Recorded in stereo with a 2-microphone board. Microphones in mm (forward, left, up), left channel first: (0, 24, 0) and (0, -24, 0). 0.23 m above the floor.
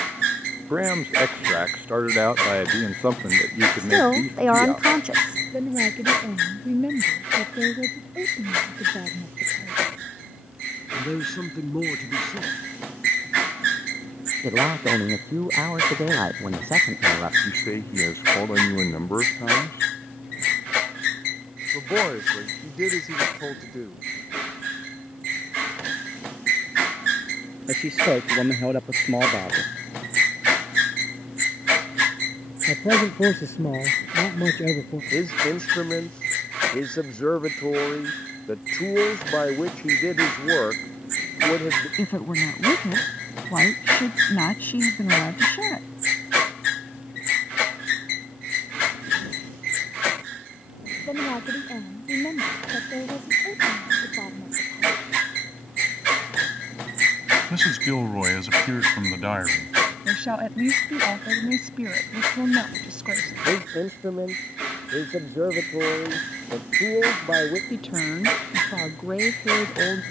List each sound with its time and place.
0.7 s a man speaking: 35° right (ahead or behind)
3.8 s a woman speaking: 20° right (ahead or behind)
5.5 s a woman speaking: 25° right (ahead or behind)
10.9 s a man speaking: 10° left (ahead or behind)
14.4 s a man speaking: 55° right (ahead or behind)
17.4 s a man speaking: 75° left (ahead or behind)
21.7 s a man speaking: centre (ahead or behind)
27.7 s a man speaking: 20° right (ahead or behind)
32.7 s a man speaking: 70° left (ahead or behind)
35.1 s a man speaking: 20° left (ahead or behind)
42.0 s a woman speaking: 45° left (ahead or behind)
51.1 s a woman speaking: 55° left (ahead or behind)
57.5 s a man speaking: 10° right (ahead or behind)
60.0 s a woman speaking: 25° right (ahead or behind)
63.5 s a man speaking: 65° right (ahead or behind)
67.7 s a woman speaking: 5° left (ahead or behind)